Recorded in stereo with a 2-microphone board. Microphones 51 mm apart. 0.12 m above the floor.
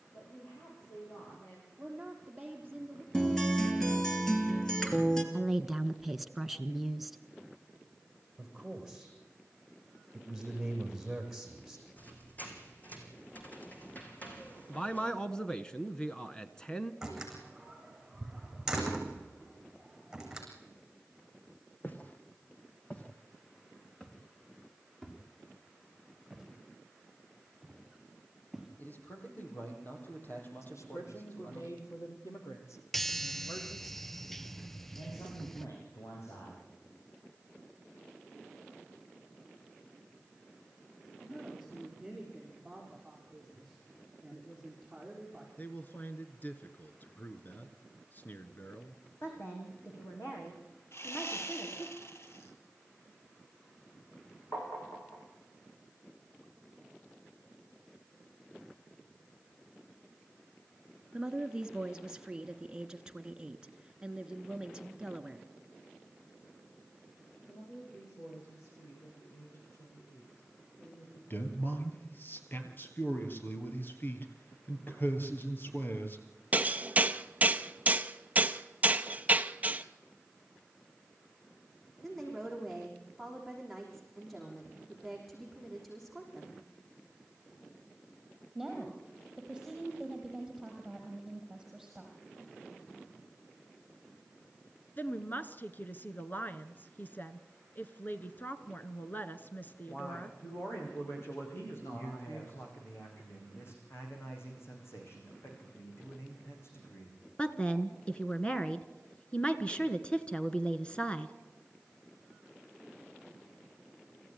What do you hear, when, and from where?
0.1 s a woman speaking: 65° left (ahead or behind), 6.5 m; by 1.7 s 55° left (ahead or behind), 8 m
1.8 s a woman speaking: 5° right (ahead or behind), 3 m
3.1 s a guitar: 10° left (ahead or behind), 3 m
5.3 s a woman speaking: 5° right (ahead or behind), 1.2 m
8.4 s a man speaking: 5° right (ahead or behind), 7 m
12.0 s a squeak: 35° left (ahead or behind), 3 m
14.7 s a man speaking: 15° left (ahead or behind), 1.1 m
17.0 s a door slam: 5° right (ahead or behind), 7 m
21.8 s footsteps: 35° left (ahead or behind), 2.5 m; by 28.7 s 5° right (ahead or behind), 6 m
28.8 s a man speaking: 40° left (ahead or behind), 6 m
30.6 s a man speaking: 75° left (ahead or behind), 4 m
32.9 s a chime: 5° left (ahead or behind), 0.6 m
34.9 s a man speaking: 70° left (ahead or behind), 7 m
41.2 s a woman speaking: centre (ahead or behind), 5.5 m
45.6 s a man speaking: 35° left (ahead or behind), 1.7 m
49.2 s a woman speaking: 50° left (ahead or behind), 7.5 m
50.9 s sawing: 60° left (ahead or behind), 3 m
54.5 s tapping: 45° left (ahead or behind), 7 m
61.1 s a woman speaking: 15° right (ahead or behind), 1.4 m
67.5 s a woman speaking: 80° left, 8 m
71.3 s a man speaking: 40° left (ahead or behind), 3 m
76.5 s hammering: 30° right (ahead or behind), 0.8 m
82.0 s a woman speaking: 5° left (ahead or behind), 6.5 m
88.5 s a woman speaking: 5° right (ahead or behind), 4 m
95.0 s a woman speaking: 40° left (ahead or behind), 1.3 m
99.9 s a man speaking: 50° left (ahead or behind), 9 m
101.9 s a man speaking: 55° left (ahead or behind), 7 m
107.4 s a woman speaking: 20° left (ahead or behind), 1.5 m